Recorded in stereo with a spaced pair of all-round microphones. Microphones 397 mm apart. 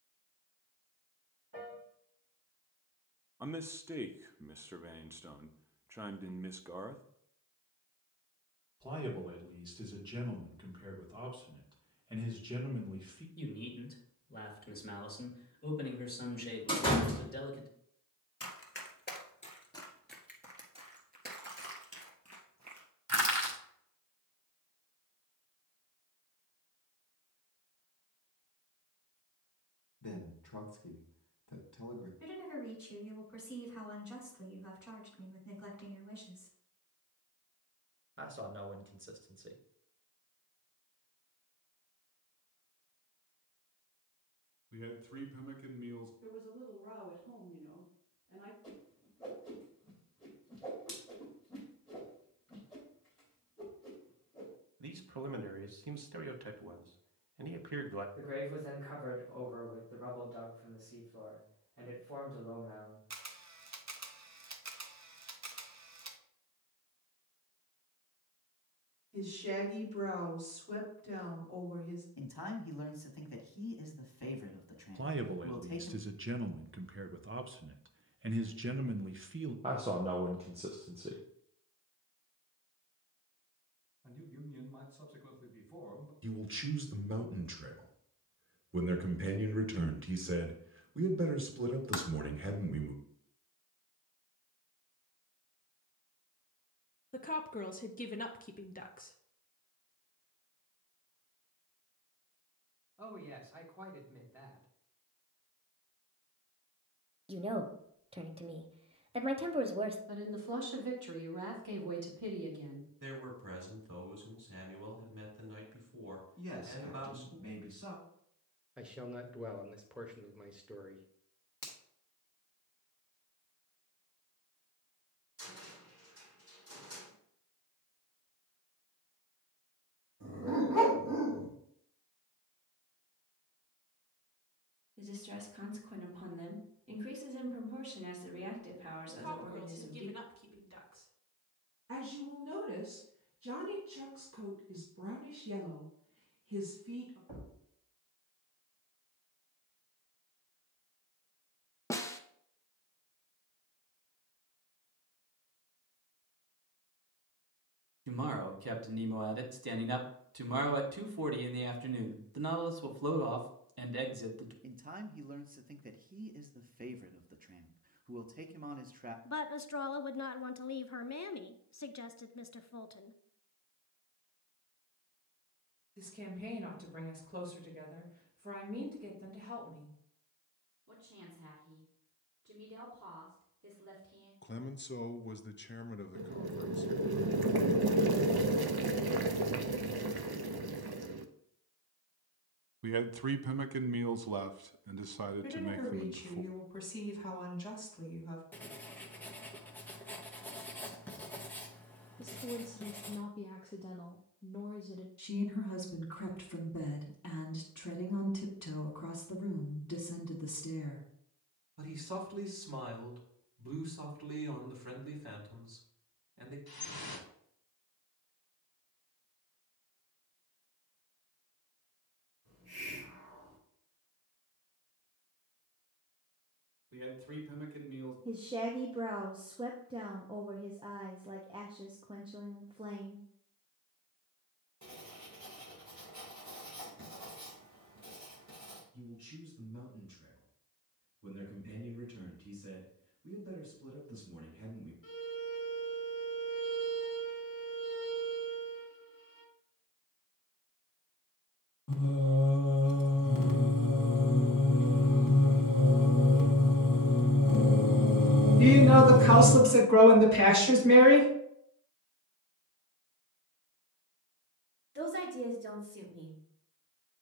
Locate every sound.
1.5 s a piano: 75° right (ahead or behind), 1.6 m
3.4 s a man speaking: 5° right (ahead or behind), 0.5 m
8.8 s a man speaking: 10° right (ahead or behind), 1.9 m
13.4 s a man speaking: 25° left (ahead or behind), 1.8 m
16.7 s a door slam: 15° left (ahead or behind), 1.9 m
18.4 s running footsteps: 40° left (ahead or behind), 1.9 m; by 22.9 s 50° right (ahead or behind), 2.5 m
23.1 s crushing: 50° right (ahead or behind), 1.6 m
30.0 s a man speaking: 75° left (ahead or behind), 1.0 m
32.2 s a woman speaking: centre (ahead or behind), 3.5 m
38.2 s a man speaking: 30° right (ahead or behind), 1.1 m
44.7 s a man speaking: 50° right (ahead or behind), 1.9 m
46.2 s a woman speaking: 35° right (ahead or behind), 3.5 m
48.6 s a whoosh: centre (ahead or behind), 3 m
54.8 s a man speaking: 85° right, 0.9 m
58.1 s a man speaking: 55° right (ahead or behind), 4 m
63.1 s a camera shutter: 45° right (ahead or behind), 0.6 m
69.1 s a woman speaking: 20° right (ahead or behind), 3.5 m
72.2 s a man speaking: 85° left, 1.4 m
74.9 s a man speaking: 35° right (ahead or behind), 0.7 m
79.6 s a man speaking: 15° right (ahead or behind), 0.8 m
84.0 s a man speaking: 5° right (ahead or behind), 4 m
86.2 s a man speaking: 30° right (ahead or behind), 1.1 m
91.9 s tapping: 80° left, 0.7 m
97.1 s a woman speaking: 20° left (ahead or behind), 0.6 m
103.0 s a man speaking: 5° right (ahead or behind), 1.9 m
107.3 s a woman speaking: 15° right (ahead or behind), 0.9 m
110.1 s a woman speaking: 85° right, 2.5 m
113.0 s a man speaking: 55° right (ahead or behind), 2.5 m
116.4 s a man speaking: 45° right (ahead or behind), 4 m
118.8 s a man speaking: 5° right (ahead or behind), 0.7 m
121.6 s a finger snap: 60° left (ahead or behind), 1.2 m
125.4 s a cupboard door: 65° right (ahead or behind), 3 m
130.2 s a dog barking: 60° right (ahead or behind), 3 m
135.0 s a woman speaking: 20° right (ahead or behind), 2.5 m
139.1 s a woman speaking: 45° right (ahead or behind), 2 m
141.9 s a woman speaking: 35° right (ahead or behind), 1.4 m
147.3 s a thud: 70° right (ahead or behind), 2.5 m
151.9 s a snare drum: 10° left (ahead or behind), 0.5 m
158.1 s a man speaking: 70° right (ahead or behind), 1.1 m
164.6 s a man speaking: 20° right (ahead or behind), 0.7 m
169.2 s a woman speaking: 45° left (ahead or behind), 0.5 m
176.0 s a woman speaking: 25° right (ahead or behind), 2.5 m
180.9 s a woman speaking: 70° right (ahead or behind), 2.5 m
184.4 s a man speaking: 30° left (ahead or behind), 0.5 m
186.2 s boiling: 75° right (ahead or behind), 0.5 m
192.8 s a man speaking: 70° right (ahead or behind), 0.5 m
195.4 s a woman speaking: 10° left (ahead or behind), 2.5 m
198.5 s writing: 5° left (ahead or behind), 0.8 m
202.2 s a woman speaking: 15° left (ahead or behind), 0.7 m
205.2 s a woman speaking: 45° left (ahead or behind), 1.2 m
211.8 s a man speaking: 75° right (ahead or behind), 2.5 m
216.7 s dripping: 65° left (ahead or behind), 0.9 m
222.4 s a hiss: 75° right (ahead or behind), 2 m
226.9 s a man speaking: 70° right (ahead or behind), 2 m
228.2 s a woman speaking: 15° right (ahead or behind), 0.8 m
234.8 s writing: 45° right (ahead or behind), 2.5 m
238.9 s a man speaking: 50° right (ahead or behind), 3 m
245.0 s a violin: 55° left (ahead or behind), 1.2 m
251.9 s singing: 60° left (ahead or behind), 1.2 m
258.6 s a woman speaking: 50° right (ahead or behind), 3.5 m
264.9 s a woman speaking: 30° right (ahead or behind), 2.5 m